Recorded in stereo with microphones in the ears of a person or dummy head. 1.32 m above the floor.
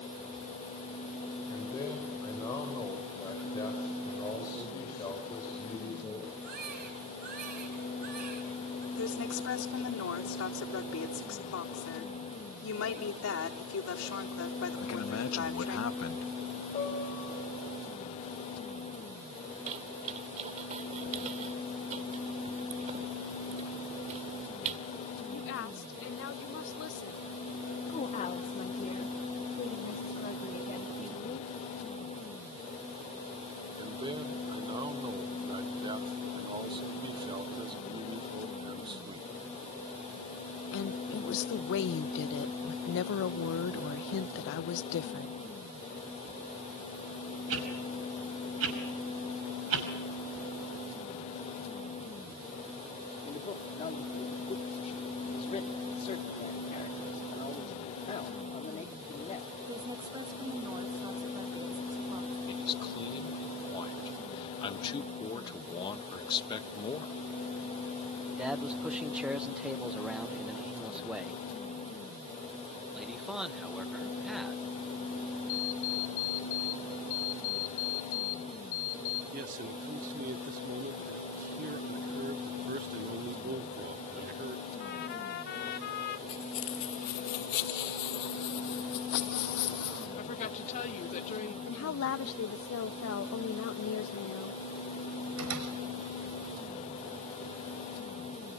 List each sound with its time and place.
1.5 s a man speaking: 20° left (ahead or behind), 7 m
6.4 s a baby crying: 45° right (ahead or behind), 4 m
9.0 s a woman speaking: 75° left (ahead or behind), 4 m
14.8 s a man speaking: 85° left, 1.8 m
16.7 s a piano: 40° left (ahead or behind), 7 m
19.5 s a squeak: 40° right (ahead or behind), 1.8 m
25.3 s a woman speaking: 70° left (ahead or behind), 0.8 m
27.9 s a woman speaking: 40° left (ahead or behind), 1.9 m
33.8 s a man speaking: 20° right (ahead or behind), 1.3 m
40.7 s a woman speaking: 70° left (ahead or behind), 0.7 m
47.5 s a whoosh: 80° right, 5 m
53.2 s a man speaking: 35° left (ahead or behind), 2.5 m
59.7 s a woman speaking: 20° right (ahead or behind), 2.5 m
62.5 s a man speaking: 25° left (ahead or behind), 1.2 m
68.4 s a man speaking: 5° right (ahead or behind), 0.8 m
72.9 s a man speaking: 5° right (ahead or behind), 0.9 m
75.5 s an alarm clock: 60° left (ahead or behind), 1.5 m
79.3 s a man speaking: 45° right (ahead or behind), 0.6 m
84.8 s a trumpet: 50° left (ahead or behind), 1.4 m
86.3 s footsteps: 30° left (ahead or behind), 1.8 m; by 90.1 s 70° left (ahead or behind), 4 m
90.2 s a woman speaking: 40° left (ahead or behind), 1.4 m
91.7 s a woman speaking: 75° left (ahead or behind), 0.9 m
95.4 s a door slam: 80° right, 5.5 m